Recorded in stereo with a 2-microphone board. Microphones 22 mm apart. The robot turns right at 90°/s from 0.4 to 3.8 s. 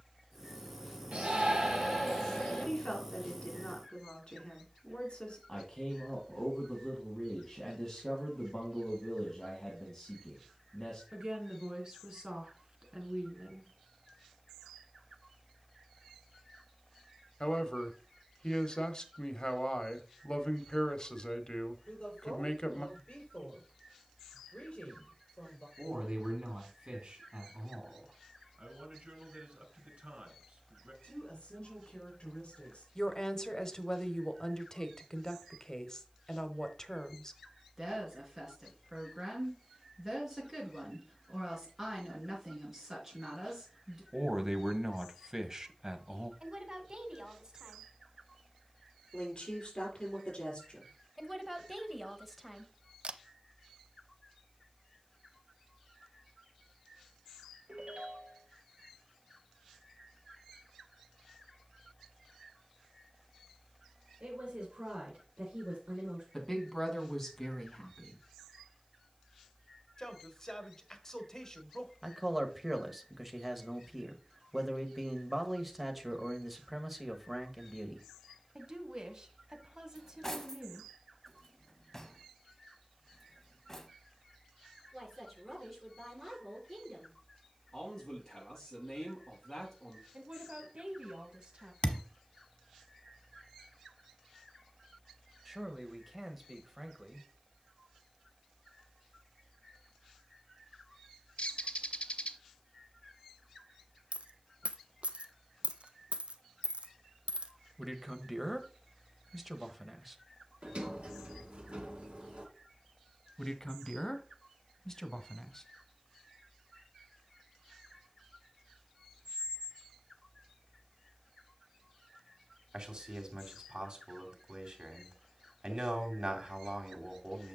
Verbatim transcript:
He felt that it did not belong to him. Ward says, I came up over the little ridge and discovered the bungalow village I had been seeking. Nest. Again the voice was soft and wheedling. However, he has asked me how I, loving Paris as I do, could make up my... Or they were not fish at all. I want a journal that is up to the times. Two essential characteristics. Your answer as to whether you will undertake to conduct the case, and on what terms. There's a festive program. There's a good one, or else I know nothing of such matters. Or they were not fish at all. And what about Davy all this time? Ling Chu stopped him with a gesture. And what about Davy all this time? It was his pride that he was unemotional. The big brother was very happy. Shout of savage exultation broke. I call her peerless because she has no peer, whether it be in bodily stature or in the supremacy of rank and beauty. I do wish I positively knew. Why such rubbish would buy my whole kingdom? Hans will tell us the name of that on... And what about Davy all this time? Surely we can speak frankly. Would it come dearer? Mister Boffin asked. Would it come dearer? Mister Boffin asked. I shall see as much as possible of the glacier, and I know not how long it will hold me.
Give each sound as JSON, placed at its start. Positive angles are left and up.
{"t": 1.1, "sound": "a shout", "azimuth_deg": -75, "distance_m": 6.5}
{"t": 2.6, "sound": "a woman speaking", "azimuth_deg": 25, "distance_m": 2.5}
{"t": 5.5, "sound": "a man speaking", "side_deg": 15, "distance_m": 2.5}
{"t": 11.1, "sound": "a woman speaking", "side_deg": -35, "distance_m": 3.0}
{"t": 17.4, "sound": "a man speaking", "side_deg": 40, "distance_m": 1.1}
{"t": 21.9, "sound": "a woman speaking", "side_deg": 45, "distance_m": 6.0}
{"t": 25.8, "sound": "a man speaking", "side_deg": -60, "distance_m": 2.5}
{"t": 28.6, "sound": "a man speaking", "side_deg": -65, "distance_m": 3.5}
{"t": 31.0, "sound": "a woman speaking", "side_deg": 50, "distance_m": 4.5}
{"t": 33.0, "sound": "a woman speaking", "side_deg": 30, "distance_m": 1.1}
{"t": 37.8, "sound": "a woman speaking", "side_deg": -20, "distance_m": 4.5}
{"t": 44.1, "sound": "a man speaking", "side_deg": -25, "distance_m": 1.4}
{"t": 46.4, "sound": "a woman speaking", "side_deg": -40, "distance_m": 2.5}
{"t": 49.1, "sound": "a woman speaking", "side_deg": 40, "distance_m": 6.0}
{"t": 51.2, "sound": "a woman speaking", "side_deg": 0, "distance_m": 1.5}
{"t": 53.0, "sound": "a camera shutter", "side_deg": -65, "distance_m": 0.6}
{"t": 57.7, "sound": "a ringtone", "side_deg": -65, "distance_m": 2.5}
{"t": 64.2, "sound": "a woman speaking", "side_deg": -60, "distance_m": 3.5}
{"t": 66.3, "sound": "a woman speaking", "side_deg": 10, "distance_m": 2.5}
{"t": 70.0, "sound": "a man speaking", "side_deg": 30, "distance_m": 1.4}
{"t": 72.0, "sound": "a man speaking", "side_deg": -5, "distance_m": 1.2}
{"t": 78.5, "sound": "a woman speaking", "side_deg": -30, "distance_m": 1.4}
{"t": 80.0, "sound": "cutlery clinking", "side_deg": 15, "distance_m": 1.0}
{"t": 84.9, "sound": "a woman speaking", "side_deg": 0, "distance_m": 6.0}
{"t": 87.7, "sound": "a man speaking", "side_deg": 20, "distance_m": 6.5}
{"t": 90.1, "sound": "a woman speaking", "side_deg": -55, "distance_m": 1.6}
{"t": 91.8, "sound": "a thud", "side_deg": 55, "distance_m": 0.9}
{"t": 95.5, "sound": "a man speaking", "side_deg": -5, "distance_m": 1.2}
{"t": 101.4, "sound": "a bird", "side_deg": 70, "distance_m": 0.8}
{"t": 104.1, "sound": "a dropped coin", "side_deg": -75, "distance_m": 0.8}
{"t": 107.8, "sound": "a man speaking", "side_deg": -5, "distance_m": 1.2}
{"t": 110.6, "sound": "a sliding door", "side_deg": -70, "distance_m": 2.5}
{"t": 113.4, "sound": "a man speaking", "side_deg": 30, "distance_m": 1.2}
{"t": 119.2, "sound": "a squeak", "side_deg": -25, "distance_m": 2.5}
{"t": 122.7, "sound": "a man speaking", "side_deg": -40, "distance_m": 2.5}